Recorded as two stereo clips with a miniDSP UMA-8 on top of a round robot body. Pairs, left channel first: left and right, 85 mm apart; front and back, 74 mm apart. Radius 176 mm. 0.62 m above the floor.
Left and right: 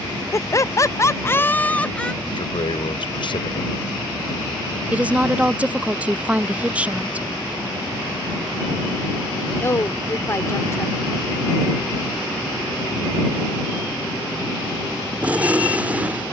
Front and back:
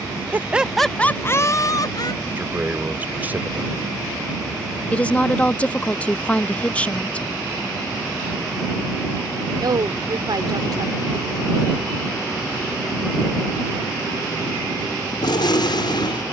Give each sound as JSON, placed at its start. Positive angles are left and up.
{"t": 0.3, "sound": "laughter", "azimuth_deg": 130}
{"t": 2.2, "sound": "a man speaking", "azimuth_deg": 115}
{"t": 4.9, "sound": "a woman speaking", "azimuth_deg": -40}
{"t": 9.6, "sound": "a woman speaking", "azimuth_deg": 150}
{"t": 15.2, "sound": "a gunshot", "azimuth_deg": -15}